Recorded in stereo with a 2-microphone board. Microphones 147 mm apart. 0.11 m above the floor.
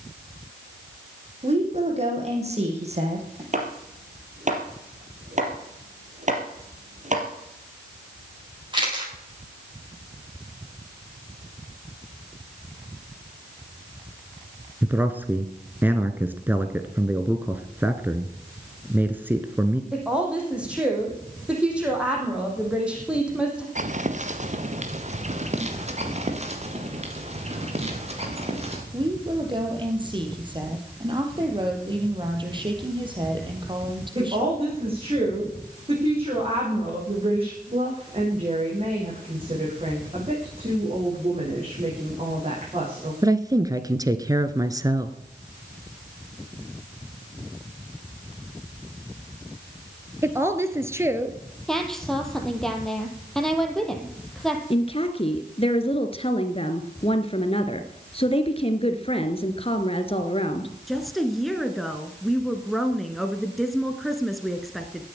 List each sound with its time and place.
1.4 s a woman speaking: 45° right (ahead or behind), 5.5 m
3.5 s chopping: 55° right (ahead or behind), 3.5 m
8.7 s a camera shutter: 30° right (ahead or behind), 8.5 m
14.8 s a man speaking: 15° right (ahead or behind), 1.3 m
19.9 s a woman speaking: 10° right (ahead or behind), 6 m
23.8 s footsteps: 55° right (ahead or behind), 1.8 m; by 28.8 s 45° right (ahead or behind), 4.5 m
28.9 s a woman speaking: 35° right (ahead or behind), 3.5 m
34.1 s a woman speaking: 40° right (ahead or behind), 8 m
37.7 s a woman speaking: 40° right (ahead or behind), 8 m
43.2 s a woman speaking: 25° right (ahead or behind), 1.3 m
50.2 s a woman speaking: 20° right (ahead or behind), 1.5 m
51.7 s a woman speaking: centre (ahead or behind), 3 m
54.7 s a woman speaking: 40° left (ahead or behind), 1.5 m
60.9 s a woman speaking: centre (ahead or behind), 1.5 m